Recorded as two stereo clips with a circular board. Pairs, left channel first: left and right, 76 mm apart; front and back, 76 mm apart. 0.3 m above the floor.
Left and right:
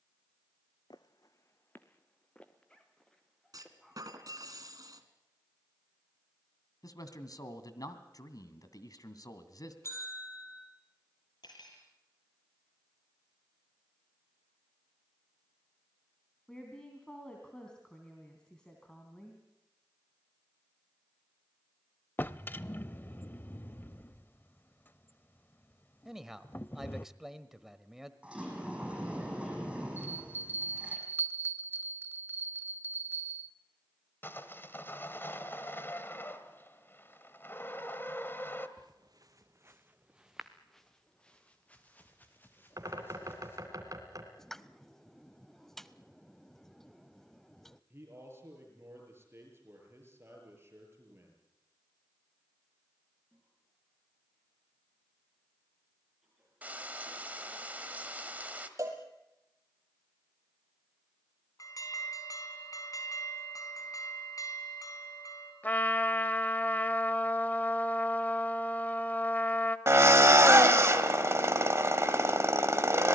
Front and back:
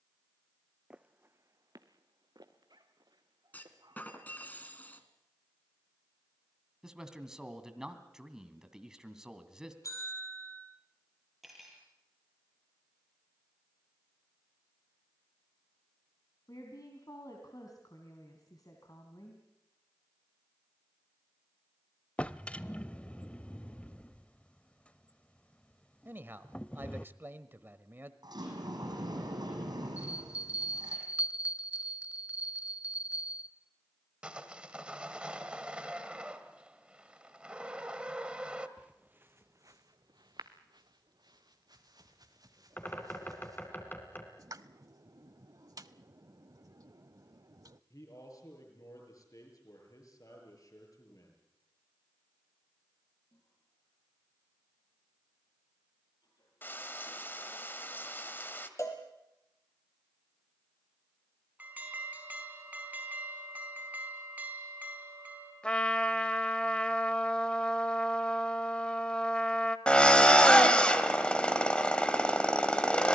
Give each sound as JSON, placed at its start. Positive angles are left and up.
{"t": 0.9, "sound": "footsteps", "azimuth_deg": 100, "distance_m": 1.1}
{"t": 3.5, "sound": "a clunk", "azimuth_deg": -65, "distance_m": 1.7}
{"t": 6.8, "sound": "a man speaking", "azimuth_deg": 100, "distance_m": 2.0}
{"t": 9.8, "sound": "a bell", "azimuth_deg": 40, "distance_m": 7.0}
{"t": 11.4, "sound": "cutlery clinking", "azimuth_deg": 90, "distance_m": 5.0}
{"t": 16.5, "sound": "a woman speaking", "azimuth_deg": 15, "distance_m": 3.0}
{"t": 22.2, "sound": "a drawer", "azimuth_deg": 60, "distance_m": 0.5}
{"t": 26.1, "sound": "a man speaking", "azimuth_deg": -170, "distance_m": 1.3}
{"t": 28.2, "sound": "a sliding door", "azimuth_deg": -165, "distance_m": 6.5}
{"t": 30.0, "sound": "a bell", "azimuth_deg": -125, "distance_m": 1.0}
{"t": 34.2, "sound": "sawing", "azimuth_deg": 115, "distance_m": 1.6}
{"t": 38.8, "sound": "footsteps", "azimuth_deg": -105, "distance_m": 1.7}
{"t": 42.8, "sound": "a bird", "azimuth_deg": -60, "distance_m": 2.5}
{"t": 44.4, "sound": "a pop", "azimuth_deg": 175, "distance_m": 0.6}
{"t": 47.9, "sound": "a man speaking", "azimuth_deg": -35, "distance_m": 6.5}
{"t": 53.3, "sound": "a toilet flushing", "azimuth_deg": -5, "distance_m": 8.5}
{"t": 56.6, "sound": "frying", "azimuth_deg": -35, "distance_m": 1.9}
{"t": 58.8, "sound": "a cowbell", "azimuth_deg": -50, "distance_m": 3.5}
{"t": 61.6, "sound": "an alarm", "azimuth_deg": 115, "distance_m": 4.0}
{"t": 65.6, "sound": "a trumpet", "azimuth_deg": 60, "distance_m": 1.1}
{"t": 69.9, "sound": "a drill", "azimuth_deg": -65, "distance_m": 1.7}